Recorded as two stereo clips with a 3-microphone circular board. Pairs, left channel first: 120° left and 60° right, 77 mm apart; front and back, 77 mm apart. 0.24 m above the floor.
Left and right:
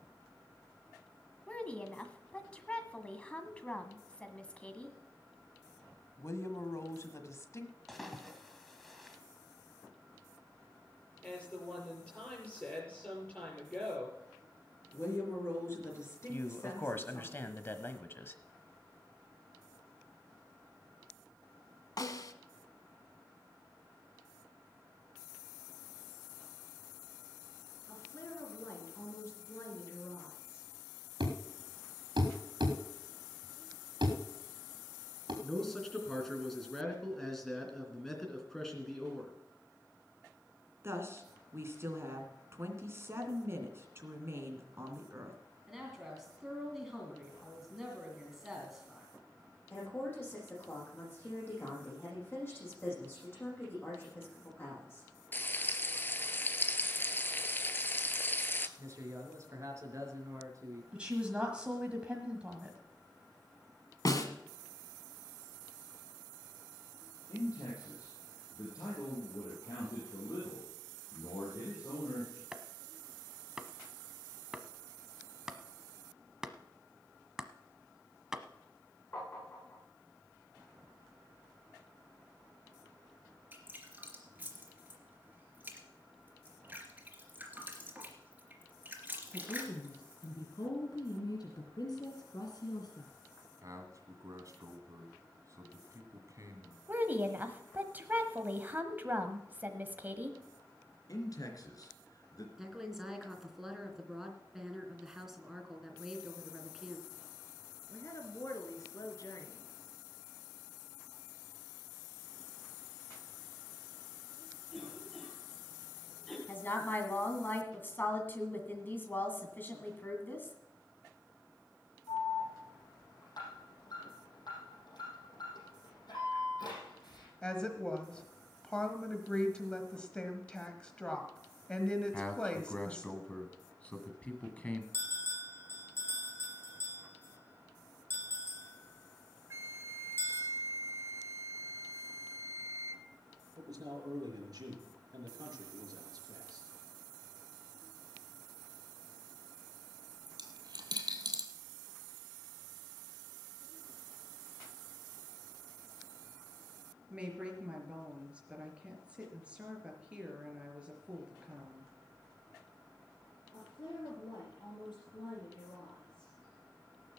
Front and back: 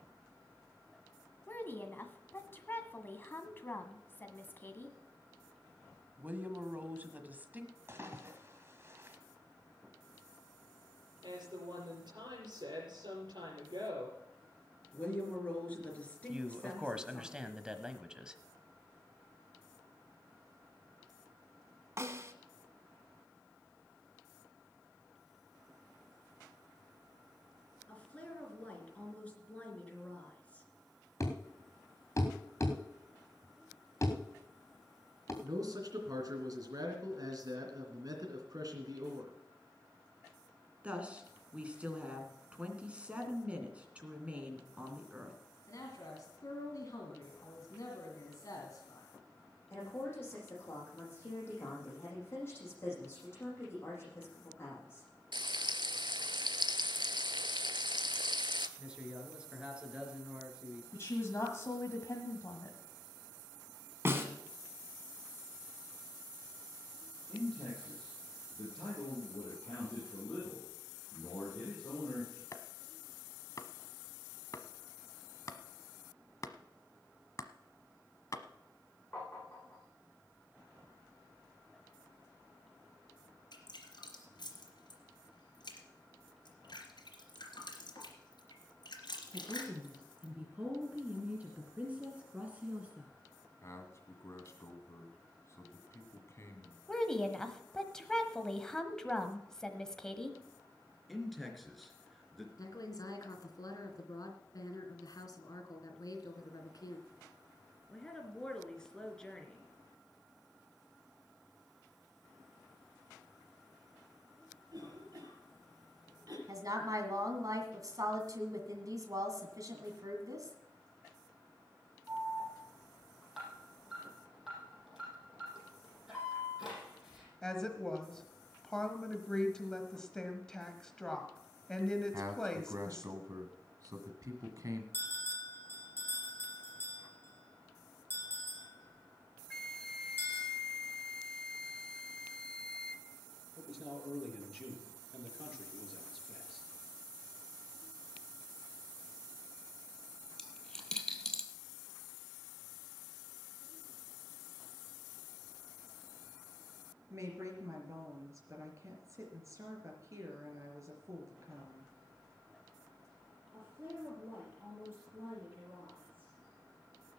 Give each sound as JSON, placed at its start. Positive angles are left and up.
{"t": 1.5, "sound": "a woman speaking", "azimuth_deg": 50, "distance_m": 1.5}
{"t": 6.2, "sound": "a woman speaking", "azimuth_deg": 130, "distance_m": 1.3}
{"t": 7.9, "sound": "a splash", "azimuth_deg": -150, "distance_m": 1.9}
{"t": 11.2, "sound": "a woman speaking", "azimuth_deg": -160, "distance_m": 5.0}
{"t": 14.9, "sound": "a woman speaking", "azimuth_deg": 70, "distance_m": 4.5}
{"t": 16.3, "sound": "a man speaking", "azimuth_deg": 110, "distance_m": 1.1}
{"t": 22.0, "sound": "a snare drum", "azimuth_deg": 140, "distance_m": 1.0}
{"t": 27.9, "sound": "a woman speaking", "azimuth_deg": 70, "distance_m": 4.0}
{"t": 31.2, "sound": "a thud", "azimuth_deg": -50, "distance_m": 3.5}
{"t": 35.4, "sound": "a man speaking", "azimuth_deg": -155, "distance_m": 2.5}
{"t": 40.8, "sound": "a woman speaking", "azimuth_deg": -110, "distance_m": 2.5}
{"t": 45.7, "sound": "a man speaking", "azimuth_deg": 25, "distance_m": 2.5}
{"t": 49.7, "sound": "a woman speaking", "azimuth_deg": 60, "distance_m": 8.5}
{"t": 55.3, "sound": "frying", "azimuth_deg": 180, "distance_m": 0.6}
{"t": 58.8, "sound": "a man speaking", "azimuth_deg": -105, "distance_m": 4.0}
{"t": 60.9, "sound": "a woman speaking", "azimuth_deg": 5, "distance_m": 1.5}
{"t": 64.0, "sound": "a snare drum", "azimuth_deg": 130, "distance_m": 1.5}
{"t": 67.3, "sound": "a man speaking", "azimuth_deg": 80, "distance_m": 6.5}
{"t": 72.5, "sound": "chopping", "azimuth_deg": 20, "distance_m": 1.0}
{"t": 79.1, "sound": "tapping", "azimuth_deg": 65, "distance_m": 8.0}
{"t": 83.5, "sound": "dripping", "azimuth_deg": 10, "distance_m": 3.0}
{"t": 89.3, "sound": "a woman speaking", "azimuth_deg": 110, "distance_m": 2.0}
{"t": 93.6, "sound": "a man speaking", "azimuth_deg": -40, "distance_m": 2.5}
{"t": 96.9, "sound": "a woman speaking", "azimuth_deg": -70, "distance_m": 1.1}
{"t": 101.1, "sound": "a man speaking", "azimuth_deg": 90, "distance_m": 3.0}
{"t": 102.6, "sound": "a woman speaking", "azimuth_deg": 25, "distance_m": 3.0}
{"t": 107.9, "sound": "a woman speaking", "azimuth_deg": 80, "distance_m": 2.5}
{"t": 114.7, "sound": "a cough", "azimuth_deg": -150, "distance_m": 6.0}
{"t": 116.5, "sound": "a woman speaking", "azimuth_deg": 175, "distance_m": 2.5}
{"t": 122.1, "sound": "an alarm", "azimuth_deg": 95, "distance_m": 6.0}
{"t": 127.4, "sound": "a woman speaking", "azimuth_deg": 65, "distance_m": 1.2}
{"t": 132.1, "sound": "a man speaking", "azimuth_deg": -175, "distance_m": 1.3}
{"t": 134.9, "sound": "a bell", "azimuth_deg": 65, "distance_m": 5.5}
{"t": 139.5, "sound": "a flute", "azimuth_deg": -75, "distance_m": 0.5}
{"t": 143.6, "sound": "a man speaking", "azimuth_deg": -90, "distance_m": 5.0}
{"t": 150.3, "sound": "a dropped coin", "azimuth_deg": -80, "distance_m": 1.6}
{"t": 157.1, "sound": "a woman speaking", "azimuth_deg": -135, "distance_m": 4.0}
{"t": 163.5, "sound": "a woman speaking", "azimuth_deg": 115, "distance_m": 4.5}